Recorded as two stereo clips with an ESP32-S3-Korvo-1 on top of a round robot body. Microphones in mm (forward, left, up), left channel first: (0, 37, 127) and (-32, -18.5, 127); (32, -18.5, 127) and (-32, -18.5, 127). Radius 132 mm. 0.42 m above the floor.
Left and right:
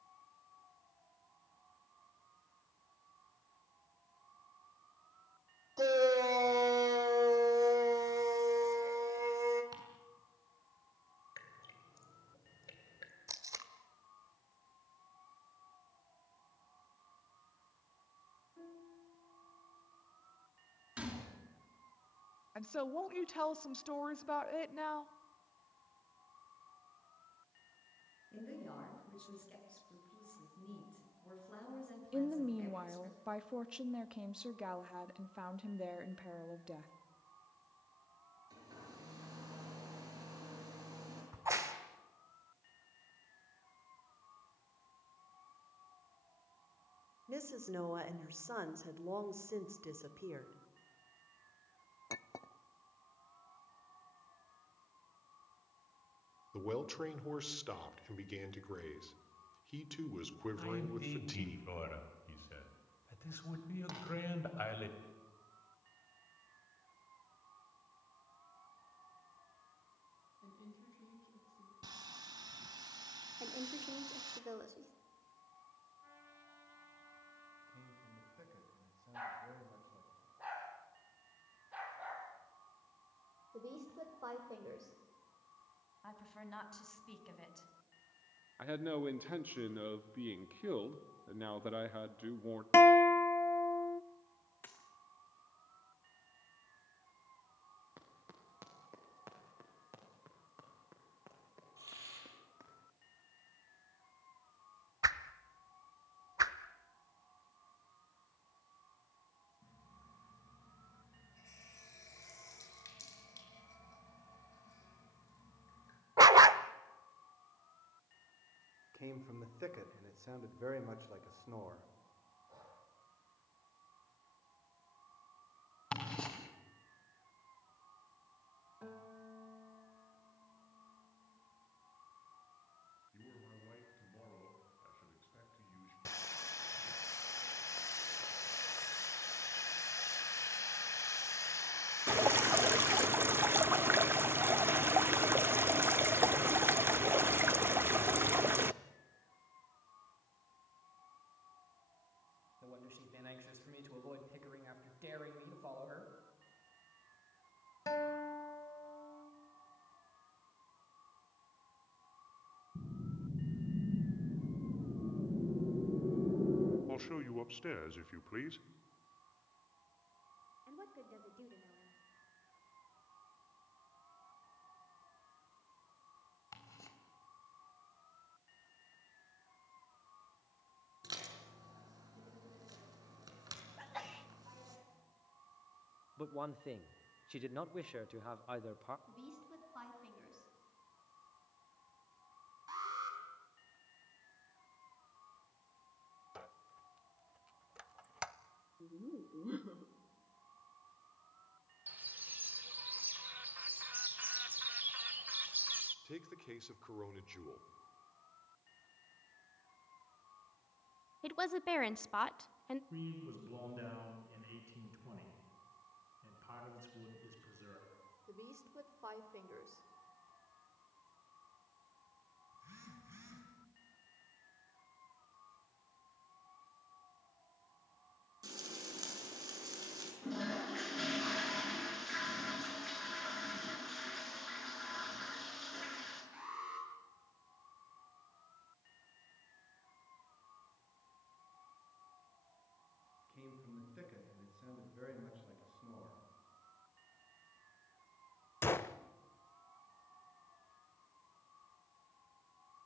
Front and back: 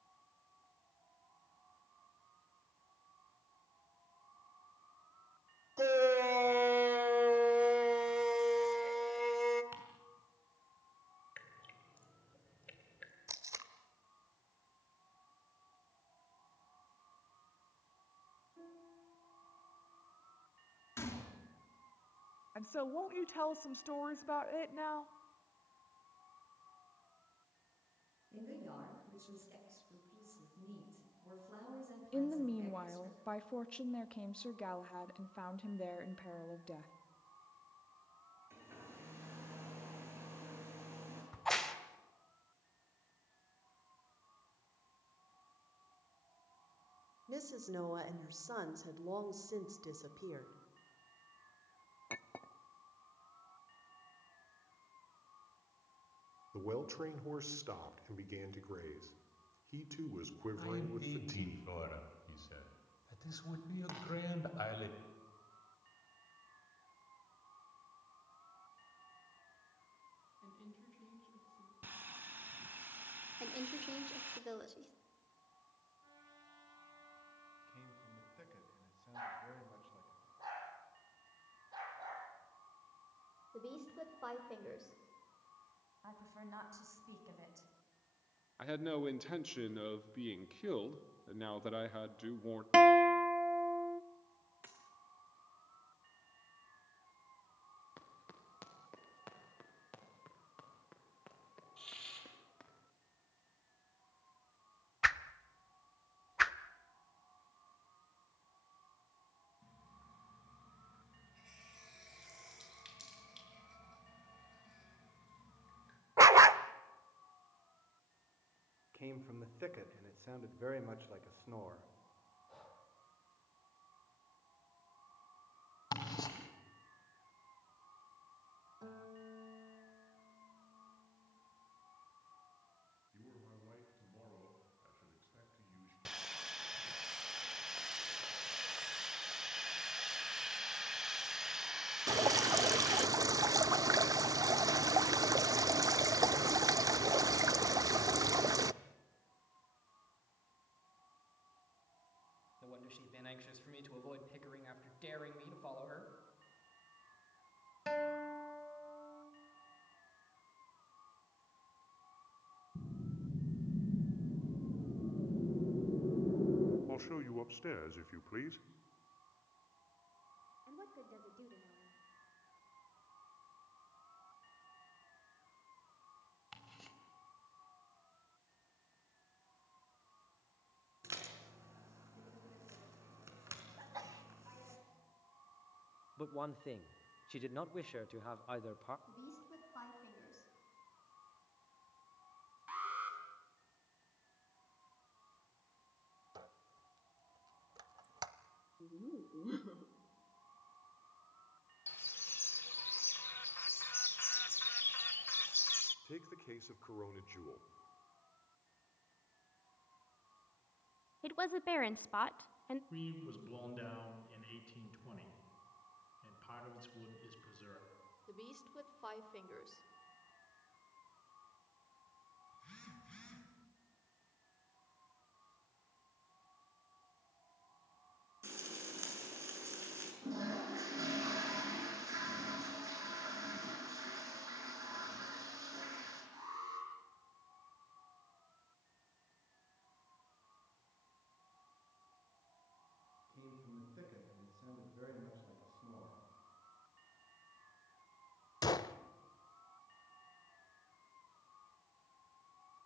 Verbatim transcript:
And so won't you tell some stories about it now? In the yard, which was kept scrupulously neat, were flowers and plants. In the meanwhile, by fortune there came Sir Galahad, and found him there in peril of death. Missus Noah and her sons had long since disappeared. The well-trained horse stopped and began to graze. He too was quivering with fatigue. Flora, he said, that this would be a grand islet. An interchange of civilities. An interchange of civilities. Came from the thicket, and it sounded very much like a The beast with five fingers. I prefer not to speak of it. I had no intention of being killed, and now that I had to warn... Came from the thicket, and it sounded very much like a snore. If you were my wife tomorrow, I should expect to use you. No wonder she's been anxious for me to avoid Pickering after daring me to follow her. I'll show you upstairs, if you please. And what good does it do to know him? But one thing, she did not wish her to have either part. The beast with five fingers. Ooh. Take the case of Corona Jewel. It was a barren spot, and Cream was blown down in eighteen twenty, and part of its wood is preserved. The beast with five fingers. Came from the thicket, and it sounded very much like a snore.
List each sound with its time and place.
5.8 s a shout: 135° right, 2.5 m; by 9.6 s 85° right, 3 m
9.7 s ticking: 125° right, 5.5 m
11.4 s dripping: 70° left, 3 m
13.3 s tape being pulled: 145° right, 1.7 m
18.6 s a piano: 115° left, 8.5 m
21.0 s a gunshot: 50° right, 5 m
22.6 s a woman speaking: 5° right, 0.9 m
28.3 s a woman speaking: 135° left, 9 m
32.1 s a woman speaking: 55° right, 1.3 m
38.5 s a hair dryer: 130° right, 8.5 m
41.3 s a crack: 80° right, 2.5 m
47.3 s a woman speaking: 165° right, 1.8 m
52.1 s a clink: 60° left, 0.6 m
56.5 s a man speaking: 155° left, 2 m
60.6 s a man speaking: 10° left, 3.5 m
63.9 s tapping: 135° right, 7 m
70.4 s a woman speaking: 80° left, 8 m
71.8 s sawing: 120° right, 1.3 m
73.4 s a woman speaking: 95° right, 2 m
76.0 s a trumpet: 170° right, 6.5 m
77.7 s a man speaking: 90° right, 3.5 m
79.1 s a dog barking: 175° left, 9.5 m
83.5 s a woman speaking: 100° right, 2 m
86.0 s a woman speaking: 145° left, 4.5 m
88.6 s a man speaking: 105° right, 1.2 m
92.7 s a guitar: 110° left, 0.7 m
94.6 s a dropped coin: 120° left, 2 m
98.0 s running footsteps: 65° right, 3.5 m; by 102.7 s 75° right, 7 m
101.8 s a hiss: 80° right, 7.5 m
105.0 s a whoosh: 90° right, 0.8 m
109.6 s a running tap: 100° left, 5 m
116.2 s a dog barking: 140° right, 0.7 m
118.9 s a man speaking: 135° right, 2.0 m
122.5 s breathing: 85° right, 4 m
125.9 s ticking: 15° right, 4 m
128.8 s a guitar: 175° left, 4.5 m
133.1 s a man speaking: 120° left, 7 m
136.1 s sawing: 100° left, 1.4 m
142.1 s dripping: 170° right, 0.6 m
152.6 s a man speaking: 70° right, 4 m
157.9 s a guitar: 90° left, 2.5 m
162.8 s a whoosh: 45° right, 4.5 m
166.9 s a man speaking: 10° right, 1.3 m
170.7 s a woman speaking: 160° right, 2 m
176.5 s ticking: 90° left, 4 m
181.0 s dishes clattering: 135° right, 4 m
183.8 s a sneeze: 155° left, 3.5 m
186.2 s a man speaking: 65° right, 0.8 m
189.1 s a woman speaking: 40° right, 4.5 m
192.7 s an alarm: 115° right, 5.5 m
196.3 s a squeak: 165° left, 0.7 m
198.8 s laughter: 75° right, 1.4 m
201.9 s a bird: 55° right, 0.5 m
206.1 s a man speaking: 40° right, 1.6 m
211.2 s a woman speaking: 5° right, 0.8 m
212.9 s a man speaking: 75° right, 5.5 m
218.3 s a woman speaking: 85° right, 2 m
222.5 s a phone buzzing: 75° right, 5.5 m
228.4 s frying: 130° right, 7 m
230.2 s a toilet flushing: 150° left, 6 m
236.3 s an alarm: 170° left, 8 m
243.3 s a man speaking: 165° left, 8.5 m
248.6 s a gunshot: 5° left, 0.9 m